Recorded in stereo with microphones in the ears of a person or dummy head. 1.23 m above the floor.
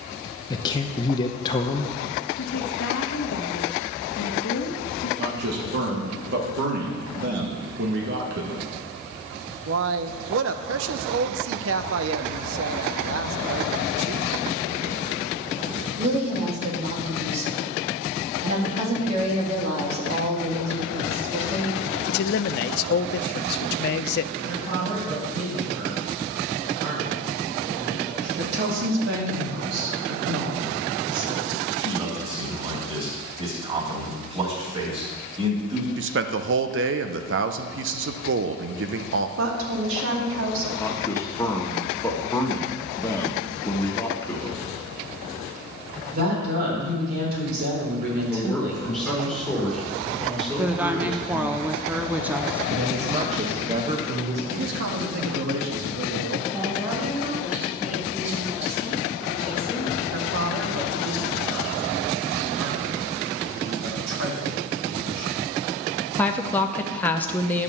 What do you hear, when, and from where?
0.5 s a man speaking: 25° left (ahead or behind), 0.6 m
2.4 s a woman speaking: 70° left (ahead or behind), 1.3 m
5.2 s a man speaking: 60° right (ahead or behind), 1.4 m
9.7 s a man speaking: 75° right (ahead or behind), 0.7 m
16.0 s a woman speaking: 40° right (ahead or behind), 2.5 m
22.1 s a man speaking: 60° left (ahead or behind), 0.5 m
24.3 s a man speaking: 35° right (ahead or behind), 5.5 m
28.4 s a woman speaking: 65° right (ahead or behind), 2.5 m
31.8 s a man speaking: 30° right (ahead or behind), 2.5 m
36.0 s a man speaking: 60° right (ahead or behind), 0.8 m
39.4 s a woman speaking: 75° right (ahead or behind), 2.5 m
40.8 s a man speaking: 15° left (ahead or behind), 1.3 m
46.1 s a woman speaking: 55° right (ahead or behind), 3.5 m
48.3 s a man speaking: centre (ahead or behind), 4 m
50.6 s a woman speaking: 5° right (ahead or behind), 0.5 m
52.7 s a man speaking: 35° right (ahead or behind), 1.1 m
54.5 s a man speaking: 75° right (ahead or behind), 2.0 m
56.5 s a woman speaking: 15° right (ahead or behind), 5.5 m
60.0 s a man speaking: 70° right (ahead or behind), 2 m
66.2 s a woman speaking: 10° left (ahead or behind), 0.7 m